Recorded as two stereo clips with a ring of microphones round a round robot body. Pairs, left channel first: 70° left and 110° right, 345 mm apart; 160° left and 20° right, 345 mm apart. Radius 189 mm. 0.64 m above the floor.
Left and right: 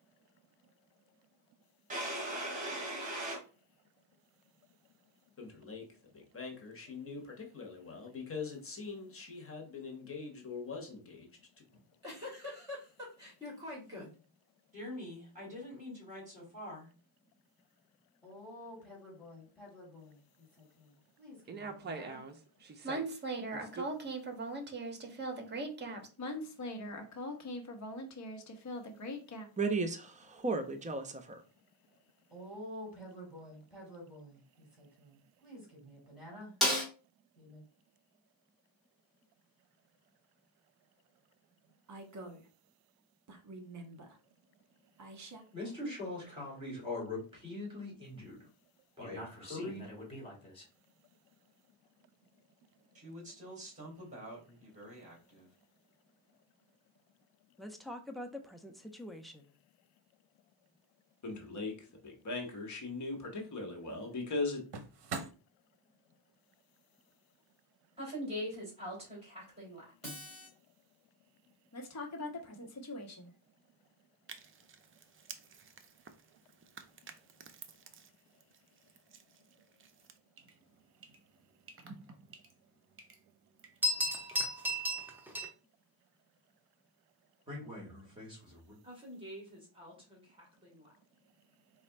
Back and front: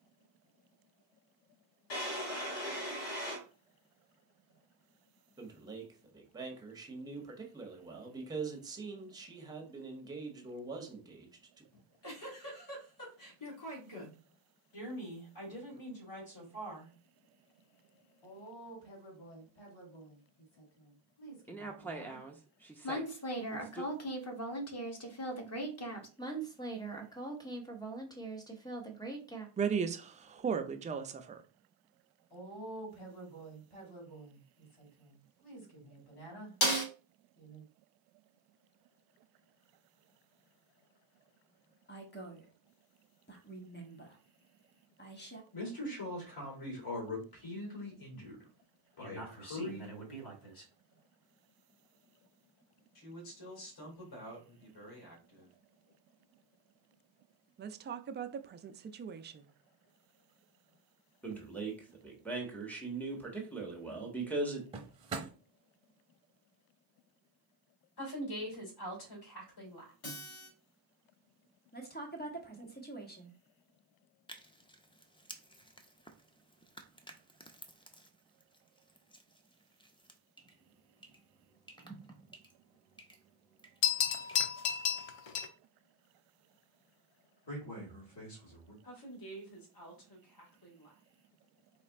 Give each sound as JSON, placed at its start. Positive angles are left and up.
{"t": 1.9, "sound": "a drawer", "azimuth_deg": 180, "distance_m": 2.5}
{"t": 5.4, "sound": "a man speaking", "azimuth_deg": 50, "distance_m": 1.3}
{"t": 11.7, "sound": "a giggle", "azimuth_deg": 170, "distance_m": 2.5}
{"t": 14.7, "sound": "a woman speaking", "azimuth_deg": 180, "distance_m": 3.0}
{"t": 18.2, "sound": "a woman speaking", "azimuth_deg": 155, "distance_m": 3.0}
{"t": 21.5, "sound": "a woman speaking", "azimuth_deg": -125, "distance_m": 0.6}
{"t": 22.8, "sound": "a woman speaking", "azimuth_deg": -165, "distance_m": 1.1}
{"t": 26.2, "sound": "a woman speaking", "azimuth_deg": 80, "distance_m": 1.0}
{"t": 29.6, "sound": "a woman speaking", "azimuth_deg": -70, "distance_m": 0.6}
{"t": 32.3, "sound": "a woman speaking", "azimuth_deg": 160, "distance_m": 3.5}
{"t": 36.6, "sound": "a snare drum", "azimuth_deg": 155, "distance_m": 1.9}
{"t": 41.9, "sound": "a woman speaking", "azimuth_deg": -145, "distance_m": 1.2}
{"t": 45.5, "sound": "a man speaking", "azimuth_deg": 170, "distance_m": 3.0}
{"t": 49.0, "sound": "a man speaking", "azimuth_deg": 140, "distance_m": 2.0}
{"t": 53.0, "sound": "a man speaking", "azimuth_deg": 180, "distance_m": 2.5}
{"t": 57.6, "sound": "a woman speaking", "azimuth_deg": -20, "distance_m": 0.6}
{"t": 61.2, "sound": "a man speaking", "azimuth_deg": 75, "distance_m": 1.3}
{"t": 64.7, "sound": "a drawer", "azimuth_deg": -95, "distance_m": 0.6}
{"t": 68.0, "sound": "a woman speaking", "azimuth_deg": 175, "distance_m": 3.0}
{"t": 70.0, "sound": "a guitar", "azimuth_deg": 155, "distance_m": 3.5}
{"t": 71.7, "sound": "a woman speaking", "azimuth_deg": 100, "distance_m": 1.2}
{"t": 74.3, "sound": "tearing paper", "azimuth_deg": -135, "distance_m": 0.6}
{"t": 80.4, "sound": "dripping", "azimuth_deg": -135, "distance_m": 1.0}
{"t": 83.8, "sound": "a bell", "azimuth_deg": 165, "distance_m": 0.6}
{"t": 87.5, "sound": "a man speaking", "azimuth_deg": 170, "distance_m": 2.0}
{"t": 88.8, "sound": "a woman speaking", "azimuth_deg": 175, "distance_m": 1.7}